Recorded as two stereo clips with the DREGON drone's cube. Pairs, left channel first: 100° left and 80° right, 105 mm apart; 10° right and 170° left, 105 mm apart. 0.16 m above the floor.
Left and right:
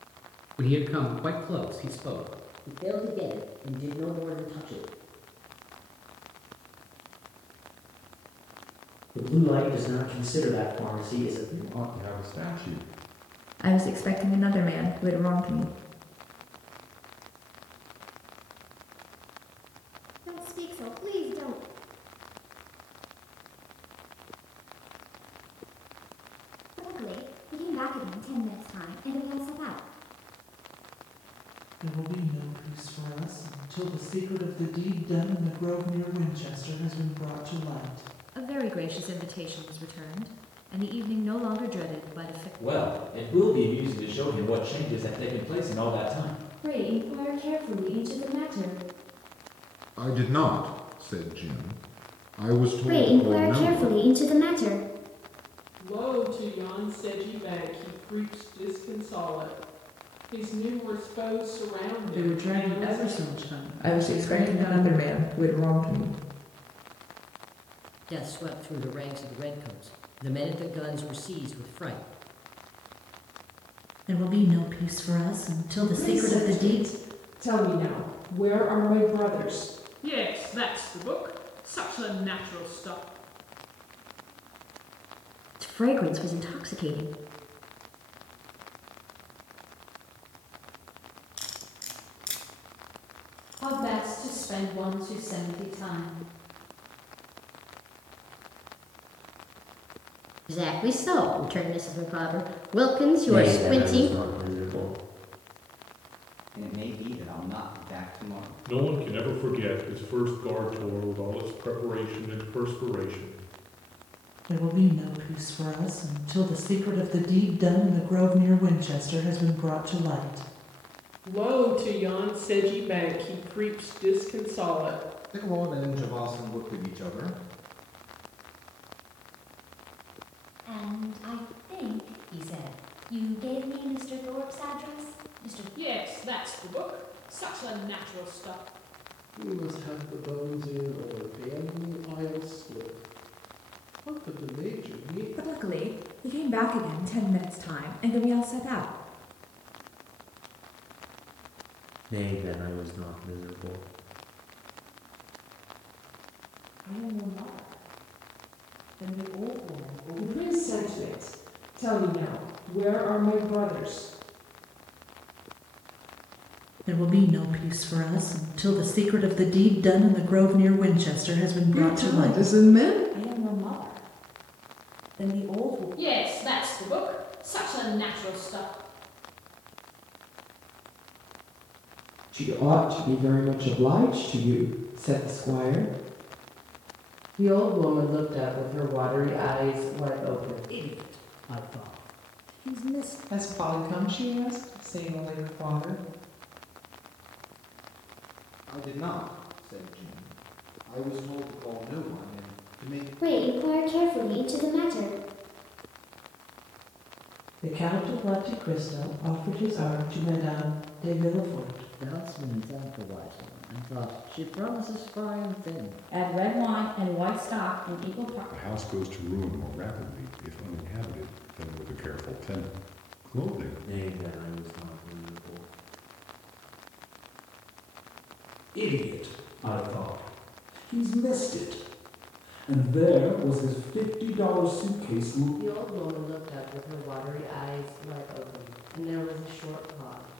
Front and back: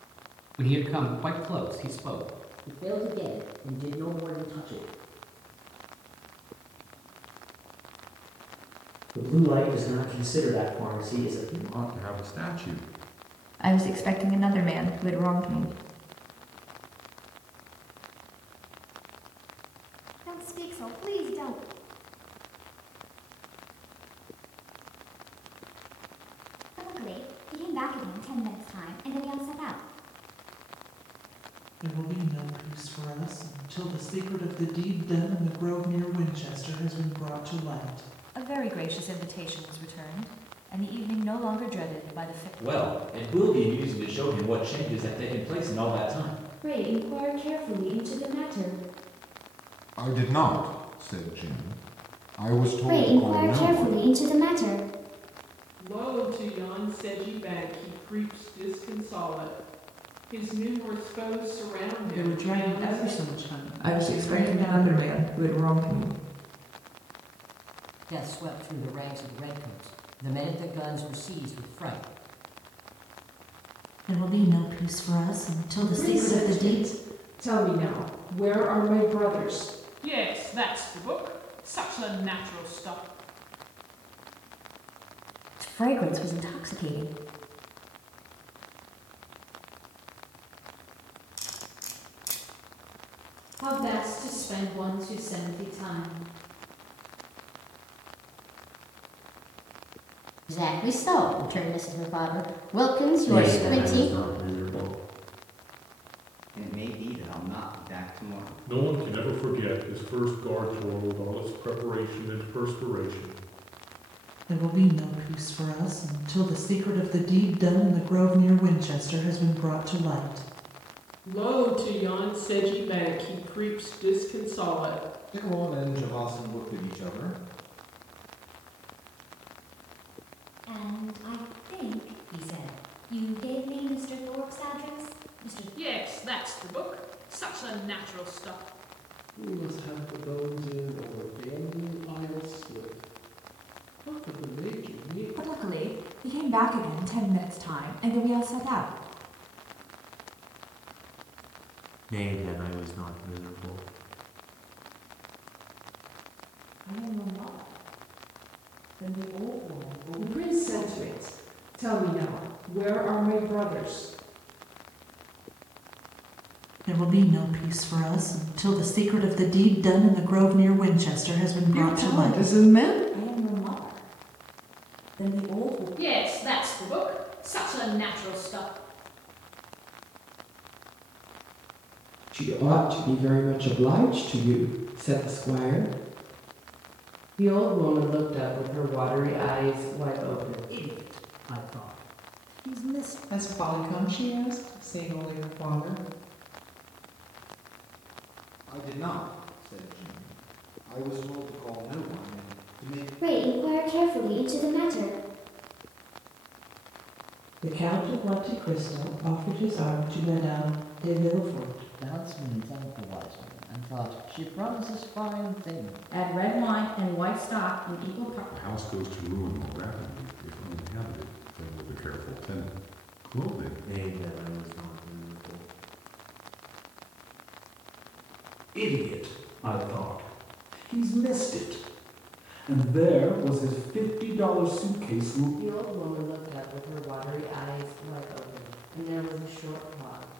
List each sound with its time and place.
0.6 s a man speaking: 135° right, 1.7 m; by 2.3 s 140° right, 2 m
2.7 s a man speaking: 150° right, 1.9 m
9.2 s a man speaking: 135° left, 3.5 m
11.5 s a man speaking: 100° right, 2 m
13.6 s a woman speaking: 65° left, 1.3 m
20.3 s a woman speaking: 65° right, 1.5 m
26.8 s a woman speaking: 95° left, 1.2 m
31.8 s a woman speaking: 70° left, 4.5 m
38.4 s a woman speaking: 45° right, 1.2 m
42.6 s a man speaking: 85° left, 4.5 m
46.6 s a woman speaking: 130° right, 3 m
50.0 s a man speaking: 35° right, 1.2 m
52.9 s a woman speaking: 160° left, 1.6 m
55.8 s a woman speaking: 95° left, 4.5 m
62.1 s a woman speaking: 40° right, 2 m
63.8 s a woman speaking: 140° left, 1.6 m
68.1 s a man speaking: 175° right, 1.4 m
74.1 s a woman speaking: 20° right, 2 m
75.8 s a woman speaking: 80° left, 4 m
80.0 s a woman speaking: 140° left, 1.2 m
85.6 s a woman speaking: 15° right, 1.2 m
91.4 s cutlery clinking: 25° left, 1.1 m
93.6 s a woman speaking: 150° left, 4 m
100.5 s a woman speaking: 5° right, 1.3 m
103.3 s a man speaking: 50° right, 3.5 m
106.5 s a man speaking: 135° right, 3.5 m
108.7 s a man speaking: 155° right, 3 m
114.5 s a woman speaking: 140° right, 3.5 m
121.3 s a woman speaking: 10° right, 2.5 m
125.3 s a man speaking: 25° left, 4 m
130.7 s a woman speaking: straight ahead, 4.5 m
135.8 s a woman speaking: 110° right, 3 m
139.4 s a woman speaking: 10° left, 3.5 m
145.4 s a woman speaking: 150° left, 1.5 m
152.1 s a man speaking: 90° right, 1.6 m
156.8 s a woman speaking: 155° right, 3 m
160.2 s a woman speaking: 100° left, 2.5 m
166.9 s a woman speaking: 140° right, 1.5 m
171.7 s a woman speaking: 70° right, 1.2 m
173.1 s a woman speaking: 5° right, 3 m
176.0 s a woman speaking: 50° left, 3.5 m
182.3 s a woman speaking: 115° right, 2.5 m
187.4 s a woman speaking: 135° right, 3.5 m
190.7 s a man speaking: 125° left, 2 m
193.3 s a woman speaking: 45° right, 3.5 m
198.7 s a man speaking: 45° left, 3.5 m
203.2 s a woman speaking: 135° left, 3.5 m
207.6 s a woman speaking: 170° left, 5 m
212.0 s a man speaking: 125° right, 1.1 m
216.1 s a woman speaking: 50° right, 3 m
218.5 s a man speaking: 15° left, 2 m
223.8 s a man speaking: 125° left, 4 m
228.8 s a man speaking: 90° left, 4.5 m
235.6 s a woman speaking: 175° left, 4 m